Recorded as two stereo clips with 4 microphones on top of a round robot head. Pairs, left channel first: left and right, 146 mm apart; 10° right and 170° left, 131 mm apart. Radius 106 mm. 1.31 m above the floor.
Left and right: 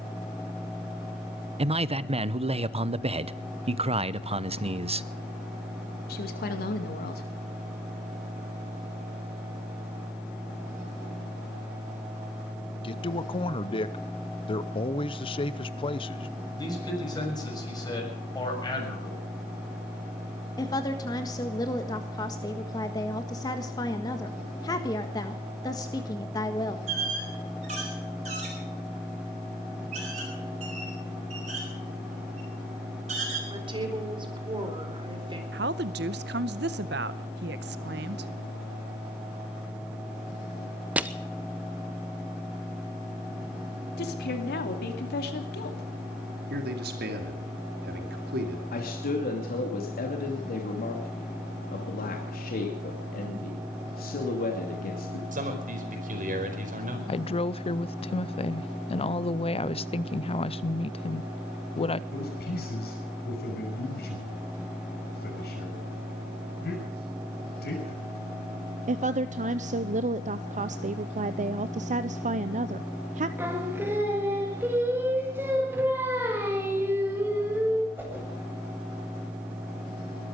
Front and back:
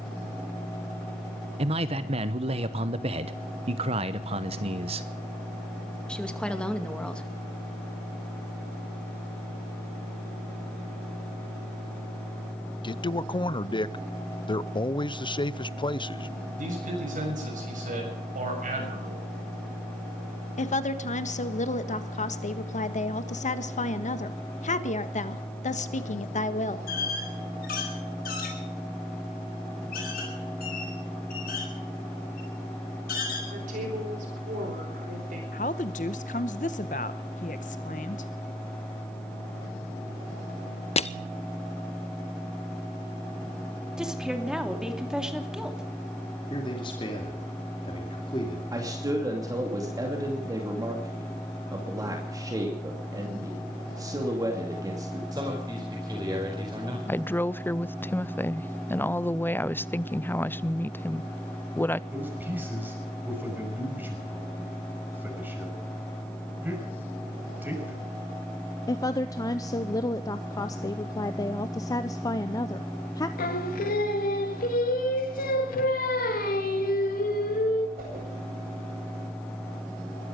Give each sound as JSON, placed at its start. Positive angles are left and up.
{"t": 1.6, "sound": "a man speaking", "azimuth_deg": -140, "distance_m": 0.8}
{"t": 6.1, "sound": "a woman speaking", "azimuth_deg": 75, "distance_m": 2.5}
{"t": 12.8, "sound": "a man speaking", "azimuth_deg": 40, "distance_m": 0.7}
{"t": 16.6, "sound": "a man speaking", "azimuth_deg": 150, "distance_m": 7.0}
{"t": 20.6, "sound": "a woman speaking", "azimuth_deg": 20, "distance_m": 1.4}
{"t": 26.9, "sound": "a squeak", "azimuth_deg": -35, "distance_m": 5.0}
{"t": 33.5, "sound": "a woman speaking", "azimuth_deg": -145, "distance_m": 4.5}
{"t": 35.5, "sound": "a woman speaking", "azimuth_deg": -60, "distance_m": 0.5}
{"t": 41.0, "sound": "crushing", "azimuth_deg": -15, "distance_m": 0.7}
{"t": 44.0, "sound": "a woman speaking", "azimuth_deg": 85, "distance_m": 2.5}
{"t": 46.5, "sound": "a man speaking", "azimuth_deg": -70, "distance_m": 3.0}
{"t": 48.7, "sound": "a man speaking", "azimuth_deg": 110, "distance_m": 2.5}
{"t": 55.3, "sound": "a man speaking", "azimuth_deg": -120, "distance_m": 5.0}
{"t": 57.1, "sound": "a woman speaking", "azimuth_deg": 60, "distance_m": 0.5}
{"t": 62.1, "sound": "a man speaking", "azimuth_deg": 95, "distance_m": 6.0}
{"t": 68.9, "sound": "a woman speaking", "azimuth_deg": -70, "distance_m": 0.5}
{"t": 73.4, "sound": "singing", "azimuth_deg": -10, "distance_m": 1.8}
{"t": 78.0, "sound": "a whoosh", "azimuth_deg": -165, "distance_m": 9.0}